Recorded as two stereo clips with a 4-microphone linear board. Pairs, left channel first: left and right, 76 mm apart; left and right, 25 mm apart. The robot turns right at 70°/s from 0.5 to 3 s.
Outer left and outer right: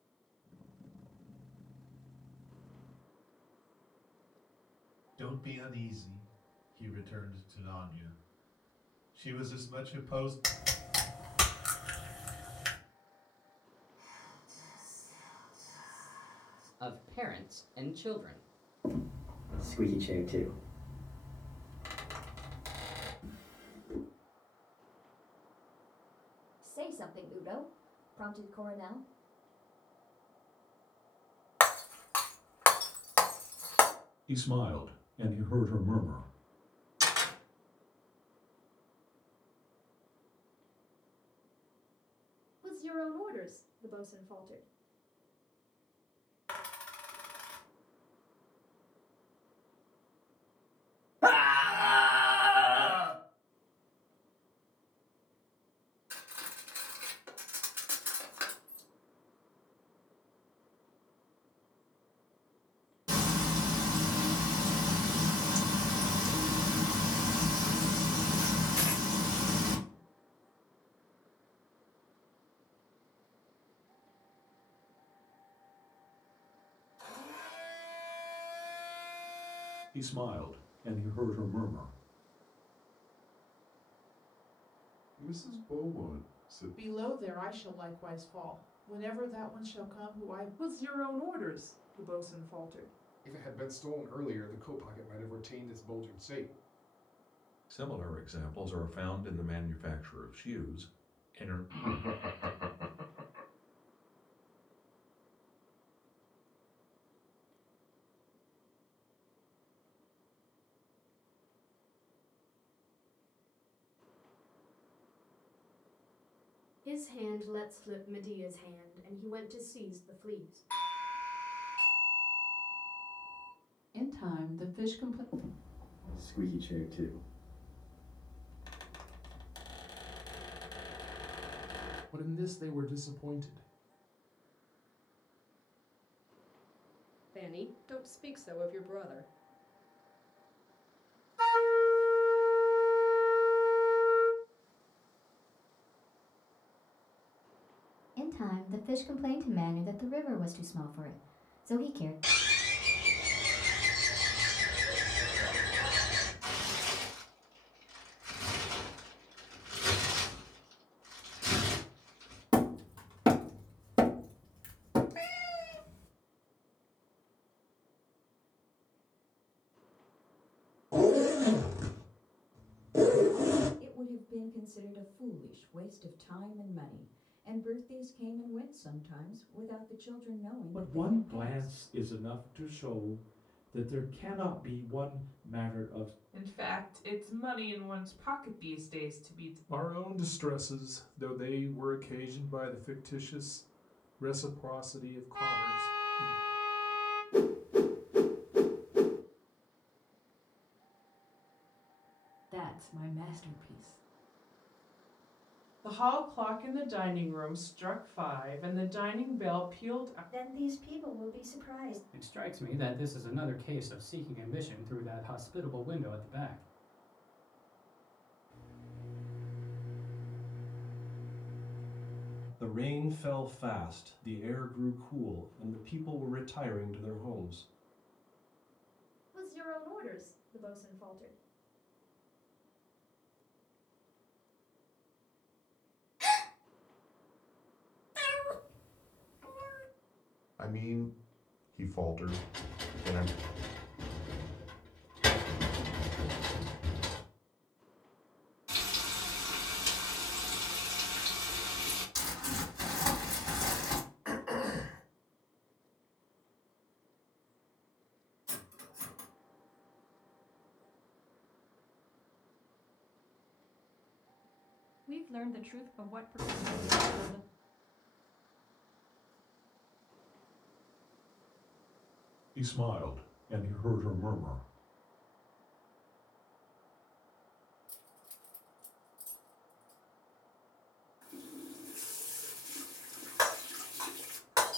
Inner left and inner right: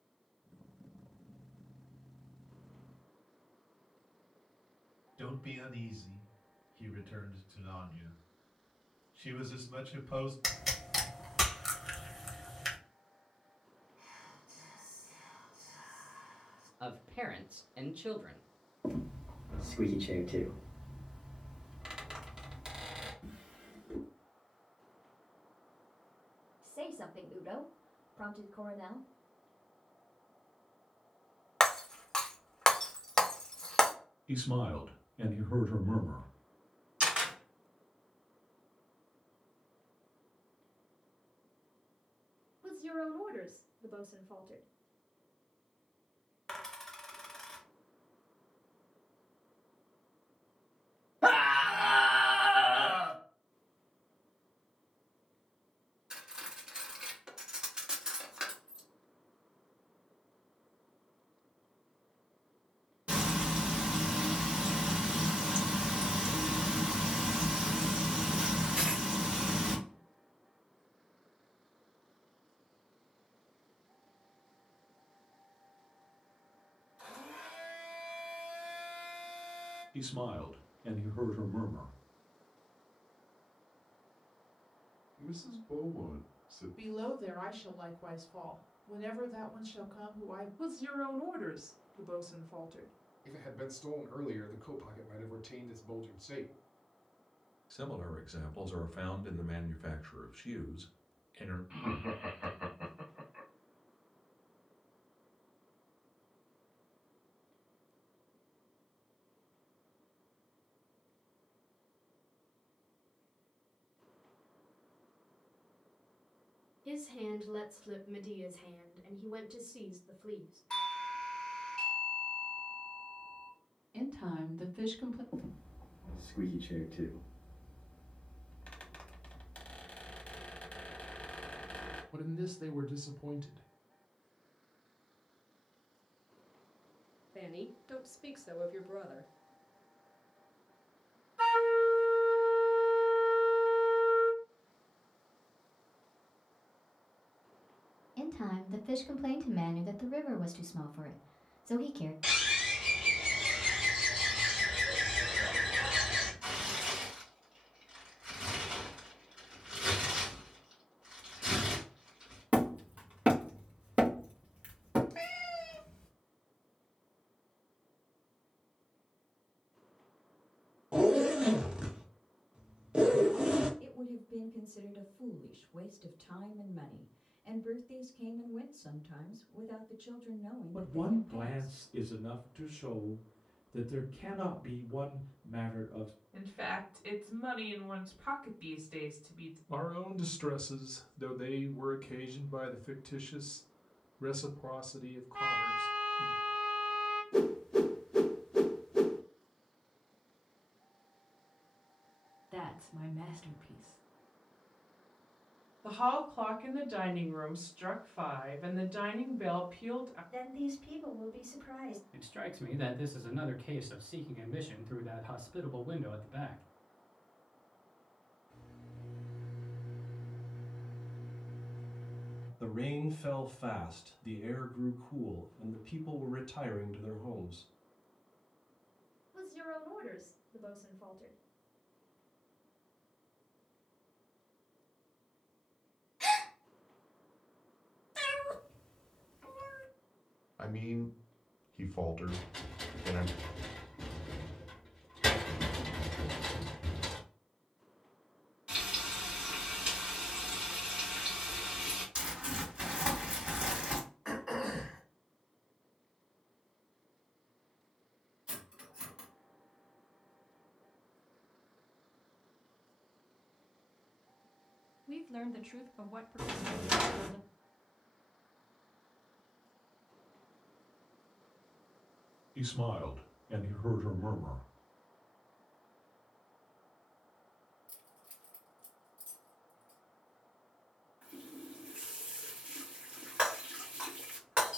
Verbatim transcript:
Don't be uneasy, he returned to Nanya. She was as much opposed... of parents and children. Squeaky chair too. Say something, Udo, prompted Coronel. He smiled, and he heard her murmur. What's your own orders? The bosun faltered. He smiled, and he heard her murmur. Missus Beaumont said, Below there I shall likewise fall, whenever that one shall come who I... What's your own orders? The bosun faltered. If it had been stolen earlier, the coat pocket might have retained its bulging shape. Similar examples are found in the manufacture of shoes, and are... His hand let slip Medea's hand, and he went to seize the fleas. In time, the fish completely... Squeaky chair too. But in this they were disappointed. Fanny, don't speak so of your brother. In time, the fish complained to Manu that the river was too small for it, so he cared. It would have been considered a foolish waste of time and money. And birthdays came and went sometimes without the children knowing. But one glance is enough to show that there cannot be one matter of... In fact, it's money in one's pocket these days to be... Our own distresses, though they were occasioned by the fictitious reciprocity of commerce... That's my masterpiece. The hall clock in the dining room struck five, and the dining bell pealed up. Then these people will be surprised. It strikes me that this is another case of seeking admission through that hospitable window at the back. The rain fell fast, the air grew cool, and the people were retiring to their homes. What's your own orders? The bosun faltered. I mean, he faltered, and I'm... We've learned the truth of what Professor told. He smiled, and he heard her murmur.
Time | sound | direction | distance
5.2 | a man speaking | 75° right (ahead or behind) | 1.7 m
10.4 | a pop | 5° right (ahead or behind) | 0.7 m
14.0 | whispering | 55° right (ahead or behind) | 1.2 m
16.8 | a man speaking | 60° right (ahead or behind) | 0.5 m
18.8 | a squeak | 35° right (ahead or behind) | 0.8 m
23.2 | a drawer | 40° right (ahead or behind) | 1.1 m
26.6 | a woman speaking | 70° right (ahead or behind) | 0.6 m
31.6 | breaking glass | 25° left (ahead or behind) | 0.5 m
34.3 | a man speaking | 70° right (ahead or behind) | 0.9 m
37.0 | a camera shutter | 50° right (ahead or behind) | 1.7 m
42.6 | a woman speaking | 80° right | 0.8 m
46.5 | a dropped coin | 15° left (ahead or behind) | 0.6 m
51.2 | a scream | 35° right (ahead or behind) | 1.0 m
56.1 | cutlery clinking | 25° right (ahead or behind) | 0.7 m
63.1 | frying | 60° right (ahead or behind) | 1.3 m
68.8 | a dropped coin | 50° right (ahead or behind) | 0.8 m
77.0 | a blender | 55° right (ahead or behind) | 1.8 m
79.9 | a man speaking | 40° right (ahead or behind) | 0.7 m
85.2 | a man speaking | 60° right (ahead or behind) | 1.4 m
86.8 | a woman speaking | centre (ahead or behind) | 0.6 m
90.6 | a woman speaking | 25° right (ahead or behind) | 0.6 m
93.2 | a man speaking | centre (ahead or behind) | 1.2 m
97.7 | a man speaking | 15° left (ahead or behind) | 0.6 m
101.7 | laughter | 60° right (ahead or behind) | 1.3 m
116.8 | a woman speaking | 35° right (ahead or behind) | 1.3 m
120.7 | a doorbell | 25° left (ahead or behind) | 0.7 m
123.9 | a woman speaking | 55° right (ahead or behind) | 1.0 m
125.3 | a squeak | 60° left (ahead or behind) | 0.6 m
132.1 | a man speaking | 40° right (ahead or behind) | 0.6 m
137.3 | a woman speaking | 5° right (ahead or behind) | 0.5 m
141.4 | a flute | 55° right (ahead or behind) | 1.2 m
148.2 | a woman speaking | 30° left (ahead or behind) | 0.6 m
152.2 | a bird | 35° right (ahead or behind) | 1.3 m
156.4 | tearing paper | 40° right (ahead or behind) | 1.4 m
162.5 | hammering | 80° right | 0.8 m
165.1 | a cat meowing | 30° left (ahead or behind) | 0.6 m
170.9 | a zipper | 40° right (ahead or behind) | 0.5 m
173.8 | a woman speaking | 85° right | 1.6 m
180.7 | a man speaking | 25° right (ahead or behind) | 0.7 m
186.3 | a woman speaking | 65° right (ahead or behind) | 1.4 m
189.7 | a man speaking | 35° left (ahead or behind) | 0.5 m
195.3 | a trumpet | 75° right (ahead or behind) | 0.9 m
197.3 | a whoosh | 20° left (ahead or behind) | 0.6 m
202.5 | a woman speaking | 55° right (ahead or behind) | 0.9 m
205.8 | a woman speaking | 65° right (ahead or behind) | 1.2 m
210.3 | a woman speaking | 45° right (ahead or behind) | 1.3 m
212.1 | a man speaking | 50° right (ahead or behind) | 0.8 m
218.5 | a microwave | 20° left (ahead or behind) | 0.6 m
222.6 | a man speaking | 10° left (ahead or behind) | 0.7 m
229.3 | a woman speaking | 5° left (ahead or behind) | 0.7 m
236.2 | a gasp | 5° left (ahead or behind) | 0.9 m
238.2 | a cat meowing | 20° left (ahead or behind) | 0.5 m
240.6 | a man speaking | 40° left (ahead or behind) | 0.5 m
242.3 | a rattle | 10° left (ahead or behind) | 0.9 m
248.7 | frying | 45° right (ahead or behind) | 1.2 m
252.2 | crumpling | 60° right (ahead or behind) | 1.7 m
254.2 | throat clearing | 15° right (ahead or behind) | 1.0 m
258.5 | cutlery clinking | 45° right (ahead or behind) | 1.1 m
265.1 | a woman speaking | 20° right (ahead or behind) | 0.5 m
266.4 | a crack | 50° right (ahead or behind) | 1.2 m
272.6 | a man speaking | 65° right (ahead or behind) | 1.2 m
277.9 | keys jangling | 65° right (ahead or behind) | 1.3 m
281.2 | a running tap | 60° right (ahead or behind) | 0.9 m
283.4 | breaking glass | 55° right (ahead or behind) | 1.8 m